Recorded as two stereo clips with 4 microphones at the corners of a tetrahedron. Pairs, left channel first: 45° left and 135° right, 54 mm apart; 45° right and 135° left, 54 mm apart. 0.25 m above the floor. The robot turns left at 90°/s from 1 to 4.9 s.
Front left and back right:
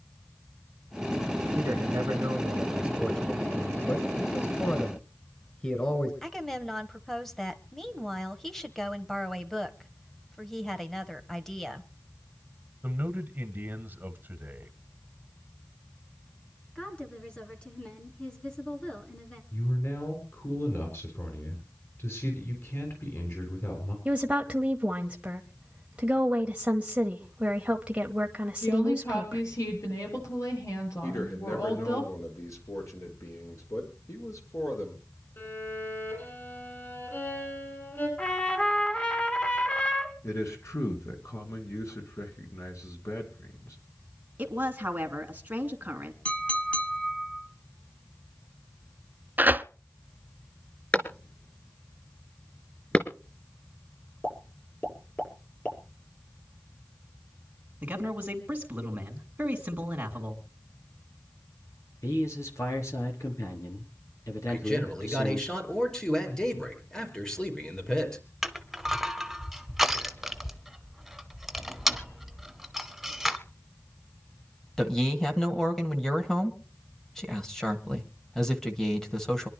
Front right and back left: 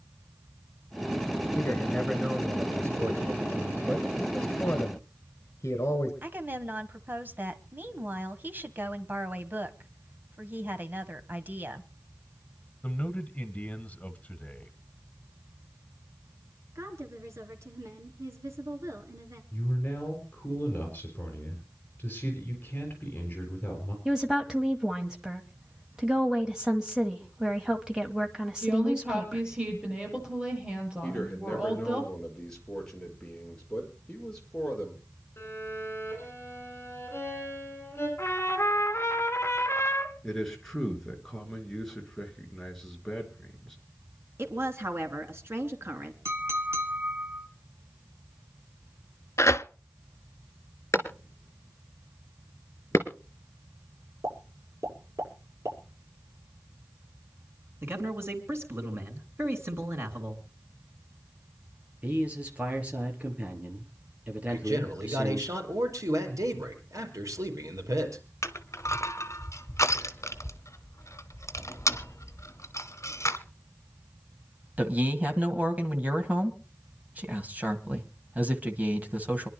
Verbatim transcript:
Peter had never known what a sportsman was, but he was fond of it. He had always... Agamemnon proposed that, meanwhile, he should go and borrow a book, for he had another idea. Some noted Indians of today. God delivers over to men his visible will in events. You are now cool enough, Sophronia, to see that you can't be injured without money. He was about to leave Winesburg, to go away to some city where he hoped to get work on a city newspaper. The only copies he had been able to lay hands on Peter had were never known Del- one of these fortunate beings, but he was for them. It is true that common usage recognizes bad dreams. It was, however, a strange occurrence. The governor was a brisk little man, very simple and affable. He is his fireside companion. Evidently, he generally got a shot or two at daybreak after sleeping in the pit. Don't ye have no organ when you're at home? She asked sharply, as if to gauge the social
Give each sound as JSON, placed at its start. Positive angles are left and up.
{"t": 1.6, "sound": "a man speaking", "azimuth_deg": -75, "distance_m": 2.5}
{"t": 6.2, "sound": "a woman speaking", "azimuth_deg": 125, "distance_m": 1.3}
{"t": 12.8, "sound": "a man speaking", "azimuth_deg": -100, "distance_m": 1.5}
{"t": 16.8, "sound": "a woman speaking", "azimuth_deg": 115, "distance_m": 3.5}
{"t": 19.5, "sound": "a man speaking", "azimuth_deg": 10, "distance_m": 6.0}
{"t": 24.1, "sound": "a woman speaking", "azimuth_deg": -170, "distance_m": 1.3}
{"t": 28.6, "sound": "a woman speaking", "azimuth_deg": 55, "distance_m": 7.0}
{"t": 31.0, "sound": "a man speaking", "azimuth_deg": 30, "distance_m": 5.5}
{"t": 35.4, "sound": "a violin", "azimuth_deg": 0, "distance_m": 10.0}
{"t": 38.2, "sound": "a trumpet", "azimuth_deg": -15, "distance_m": 1.9}
{"t": 40.2, "sound": "a man speaking", "azimuth_deg": 35, "distance_m": 4.0}
{"t": 44.4, "sound": "a woman speaking", "azimuth_deg": 170, "distance_m": 2.5}
{"t": 46.2, "sound": "a clink", "azimuth_deg": 110, "distance_m": 1.7}
{"t": 49.4, "sound": "tearing paper", "azimuth_deg": -80, "distance_m": 0.6}
{"t": 50.9, "sound": "a clap", "azimuth_deg": -20, "distance_m": 3.0}
{"t": 54.2, "sound": "a pop", "azimuth_deg": 110, "distance_m": 6.5}
{"t": 57.8, "sound": "a man speaking", "azimuth_deg": 165, "distance_m": 3.0}
{"t": 62.0, "sound": "a man speaking", "azimuth_deg": 70, "distance_m": 4.0}
{"t": 64.5, "sound": "a man speaking", "azimuth_deg": 120, "distance_m": 4.5}
{"t": 68.4, "sound": "crushing", "azimuth_deg": -45, "distance_m": 1.4}
{"t": 74.8, "sound": "a man speaking", "azimuth_deg": 115, "distance_m": 1.7}